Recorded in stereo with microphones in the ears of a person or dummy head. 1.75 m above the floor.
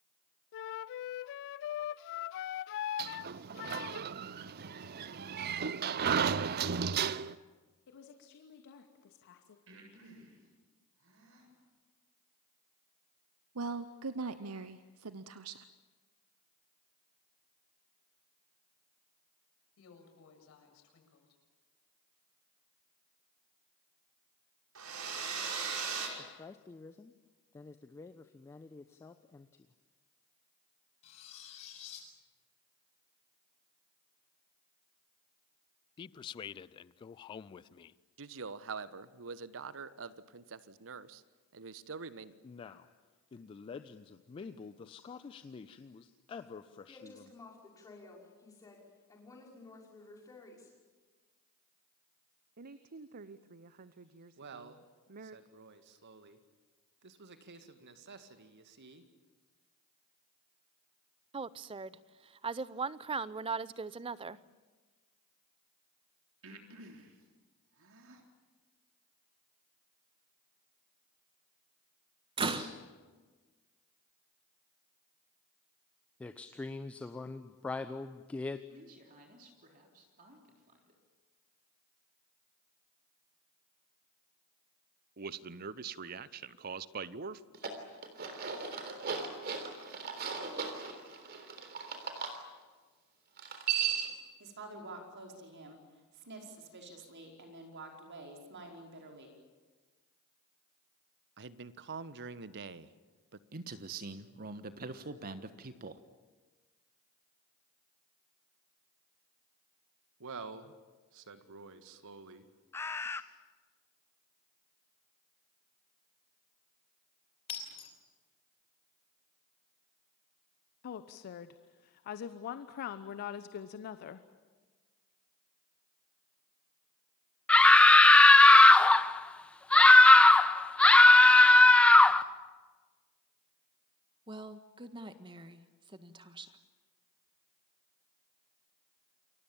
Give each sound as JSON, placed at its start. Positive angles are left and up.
{"t": 0.5, "sound": "a flute", "side_deg": 60, "distance_m": 0.7}
{"t": 3.0, "sound": "a sliding door", "side_deg": -45, "distance_m": 0.7}
{"t": 7.9, "sound": "a woman speaking", "side_deg": 60, "distance_m": 2.5}
{"t": 9.7, "sound": "breathing", "side_deg": -65, "distance_m": 7.5}
{"t": 13.6, "sound": "a woman speaking", "side_deg": -75, "distance_m": 0.8}
{"t": 19.8, "sound": "a woman speaking", "side_deg": 80, "distance_m": 7.0}
{"t": 24.8, "sound": "a hair dryer", "side_deg": -85, "distance_m": 5.0}
{"t": 26.2, "sound": "a man speaking", "side_deg": 20, "distance_m": 0.9}
{"t": 31.0, "sound": "cutlery clinking", "side_deg": 45, "distance_m": 8.0}
{"t": 36.0, "sound": "a man speaking", "side_deg": 35, "distance_m": 0.7}
{"t": 38.2, "sound": "a man speaking", "side_deg": -65, "distance_m": 1.2}
{"t": 42.4, "sound": "a man speaking", "side_deg": 35, "distance_m": 0.9}
{"t": 46.9, "sound": "a woman speaking", "side_deg": 10, "distance_m": 6.0}
{"t": 52.6, "sound": "a woman speaking", "side_deg": -55, "distance_m": 0.8}
{"t": 54.4, "sound": "a man speaking", "side_deg": -65, "distance_m": 2.0}
{"t": 61.3, "sound": "a woman speaking", "side_deg": -25, "distance_m": 0.6}
{"t": 66.4, "sound": "breathing", "side_deg": -70, "distance_m": 3.0}
{"t": 72.4, "sound": "a door slam", "side_deg": -35, "distance_m": 1.4}
{"t": 76.2, "sound": "a man speaking", "side_deg": 20, "distance_m": 0.9}
{"t": 78.7, "sound": "a man speaking", "side_deg": -40, "distance_m": 3.5}
{"t": 85.2, "sound": "a man speaking", "side_deg": -45, "distance_m": 0.9}
{"t": 87.5, "sound": "dishes clattering", "side_deg": -45, "distance_m": 3.5}
{"t": 94.4, "sound": "a woman speaking", "side_deg": -70, "distance_m": 5.0}
{"t": 101.4, "sound": "a man speaking", "side_deg": -55, "distance_m": 1.1}
{"t": 103.5, "sound": "a man speaking", "side_deg": -40, "distance_m": 1.2}
{"t": 110.2, "sound": "a man speaking", "side_deg": -75, "distance_m": 1.9}
{"t": 112.7, "sound": "a bird", "side_deg": 5, "distance_m": 1.0}
{"t": 117.5, "sound": "breaking glass", "side_deg": 25, "distance_m": 3.0}
{"t": 120.8, "sound": "a woman speaking", "side_deg": 50, "distance_m": 1.0}
{"t": 127.5, "sound": "a scream", "side_deg": 0, "distance_m": 1.1}
{"t": 134.3, "sound": "a woman speaking", "side_deg": -20, "distance_m": 1.5}